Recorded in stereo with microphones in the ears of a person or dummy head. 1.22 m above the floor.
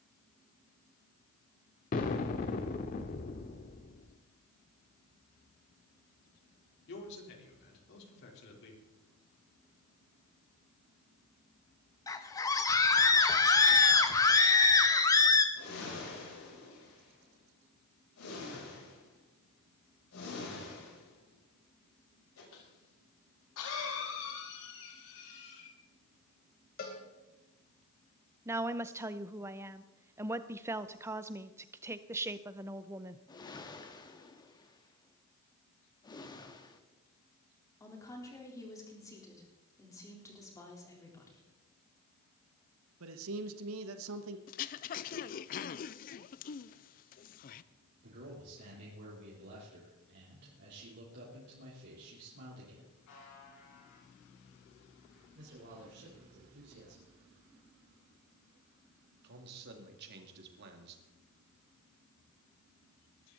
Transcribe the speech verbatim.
Now I must tell you who I am, and what befell to cause me to take the shape of an old woman. On the contrary, he was conceited, and seemed to despise everybody. But it seems to me that something... The girl was standing where we had left her, and as she looked up into my face, she smiled again. Mister Lawler shivered with enthusiasm. Holmes suddenly changed his plans.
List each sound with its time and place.
1.9 s an explosion: 30° left (ahead or behind), 1.0 m
6.9 s a man speaking: 60° left (ahead or behind), 4 m
12.1 s a scream: 15° left (ahead or behind), 1.6 m
15.6 s a whoosh: 85° left, 7.5 m
22.5 s a cough: 75° left (ahead or behind), 2.0 m
26.8 s a cowbell: 50° left (ahead or behind), 3 m
28.4 s a woman speaking: 15° right (ahead or behind), 0.6 m
33.3 s a whoosh: 20° left (ahead or behind), 1.4 m
37.8 s a woman speaking: 15° left (ahead or behind), 4 m
43.0 s a man speaking: 75° right (ahead or behind), 1.3 m
44.5 s throat clearing: 40° left (ahead or behind), 0.5 m
48.0 s a man speaking: 55° right (ahead or behind), 3.5 m
53.1 s a buzzer: 65° left (ahead or behind), 6 m
55.3 s a man speaking: 55° right (ahead or behind), 4 m
59.2 s a man speaking: 55° right (ahead or behind), 2.5 m